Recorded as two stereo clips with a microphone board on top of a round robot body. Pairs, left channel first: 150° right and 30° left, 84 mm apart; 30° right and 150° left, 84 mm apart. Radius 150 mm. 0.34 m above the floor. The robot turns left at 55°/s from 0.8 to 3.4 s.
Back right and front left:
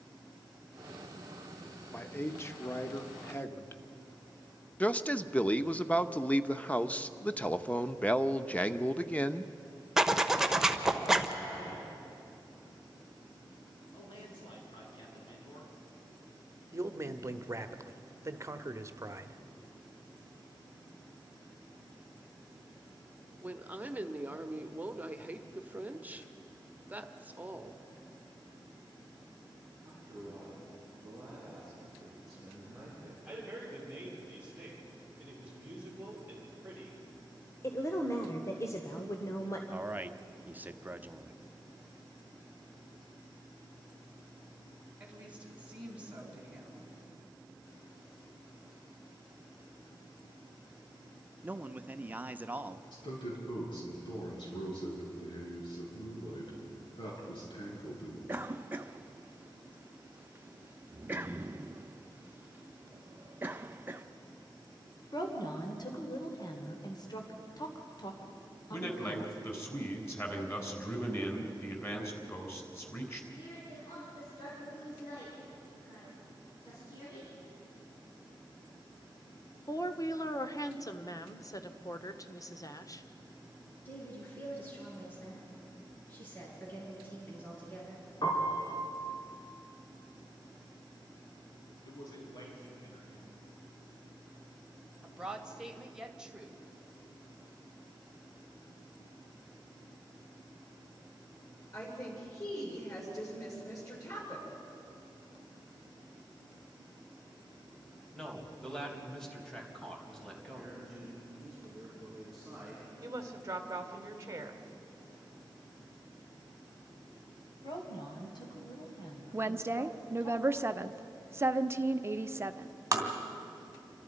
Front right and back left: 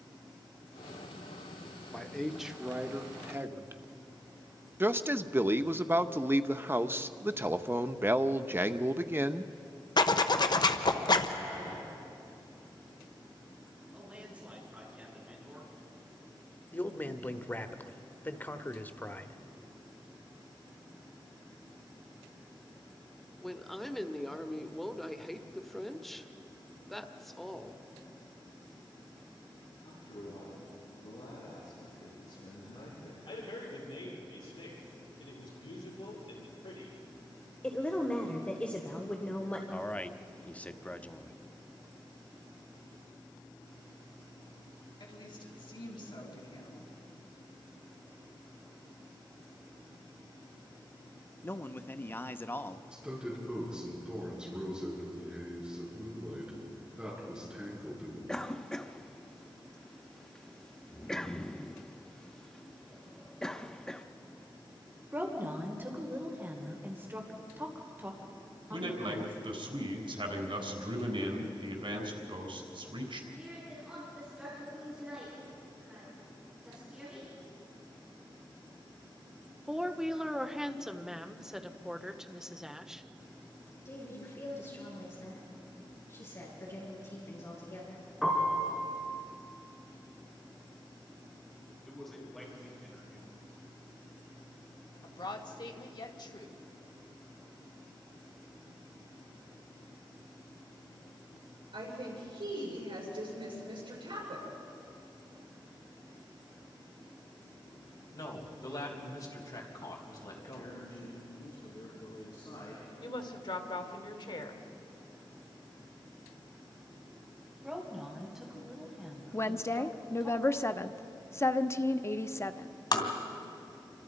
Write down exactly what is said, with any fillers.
By H. Rider Haggard. Just as Billy was about to leave the house, the telephone bell jangled again. The old man blinked rapidly, then conquered his pride. When I'm in the army, won't I hate the French? That's all. I heard the Navy sing, and it was musical and pretty. It little mattered that Isabel would know much. All right, he said grudgingly. At least it seems so to him. No one with any eyes at all. Stunted oaks and thorns rose into the haze of moonlight. That was tangled in Brognon took a little hammer and struck tock tock. When at length the Swedes, having thus driven in the advanced posts, reached. Here's the hunt that starts with noon tonight. Doesn't hear me? Four-wheeler or hansom, ma'am, said a porter to Missus Ashe. David, you feel as strongly as them, she said, forgetting the teepees altogether. It was a lightning interview. A broad statement, yet true. I think he has dismissed Mister Tapper. No, the lad whom Mister Track caught was let go. You must have dropped off in your chair. Wednesday, November seventh, seventeen eighty-seven.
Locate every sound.
1.9 s a man speaking: 100° right, 1.5 m; by 3.8 s 175° left, 1.5 m
4.8 s a man speaking: 160° left, 0.9 m
10.0 s a zipper: 55° right, 1.1 m
13.9 s a man speaking: 135° right, 7 m
16.7 s a man speaking: 20° left, 1.4 m
23.4 s a woman speaking: 55° left, 1.5 m
29.8 s a man speaking: 60° right, 9 m
33.2 s a man speaking: 45° right, 8.5 m
37.6 s a woman speaking: 105° right, 1.7 m
39.7 s a man speaking: 15° left, 1.1 m
45.0 s a woman speaking: 45° right, 4.5 m
51.4 s a man speaking: 10° right, 1.0 m
52.9 s a man speaking: 130° right, 7.5 m
58.3 s a cough: 40° left, 1.0 m
65.1 s a woman speaking: 150° right, 2 m
68.7 s a man speaking: 150° left, 3.5 m
73.4 s a woman speaking: 130° right, 6.5 m
79.7 s a woman speaking: 130° right, 1.4 m
83.8 s a woman speaking: 85° right, 8 m
88.2 s a piano: 120° right, 4.5 m
91.8 s a man speaking: 115° right, 9 m
95.0 s a woman speaking: 50° right, 2.5 m
101.7 s a woman speaking: 160° left, 7.5 m
108.1 s a man speaking: 65° right, 4 m
110.5 s a man speaking: 60° right, 5 m
113.0 s a woman speaking: 20° right, 2 m
117.6 s a woman speaking: 125° right, 3.5 m
119.3 s a woman speaking: 5° right, 1.0 m
122.9 s tapping: 10° right, 2.5 m